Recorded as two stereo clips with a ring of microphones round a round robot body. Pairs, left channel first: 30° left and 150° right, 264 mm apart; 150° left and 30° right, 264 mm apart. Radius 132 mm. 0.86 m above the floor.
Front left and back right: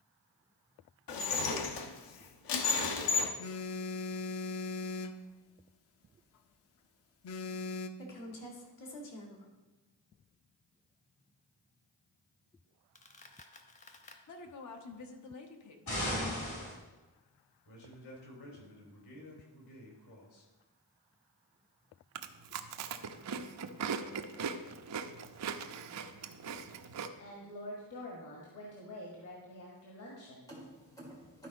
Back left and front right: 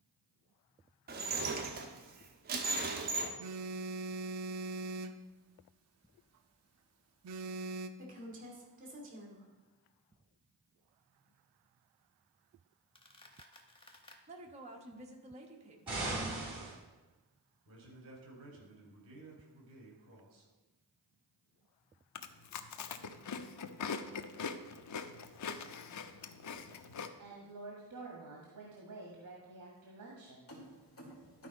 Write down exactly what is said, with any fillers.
The Countess de Satiano. Let her go out and visit the lady pig. Regiment after regiment and brigade after brigade cross. And Lord Dorimont went away directly after luncheon.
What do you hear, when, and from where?
1.1 s dishes clattering: 30° left, 1.0 m
3.4 s a phone buzzing: 5° right, 0.6 m
8.0 s a woman speaking: 30° left, 2.5 m
12.9 s a squeak: 85° left, 0.8 m
14.3 s a woman speaking: 35° left, 1.3 m
15.9 s an explosion: 40° left, 4.5 m
17.6 s a man speaking: 10° left, 3.5 m
22.1 s chewing: 175° left, 0.6 m
27.2 s a woman speaking: 5° right, 1.6 m
30.5 s keys jangling: 110° left, 2 m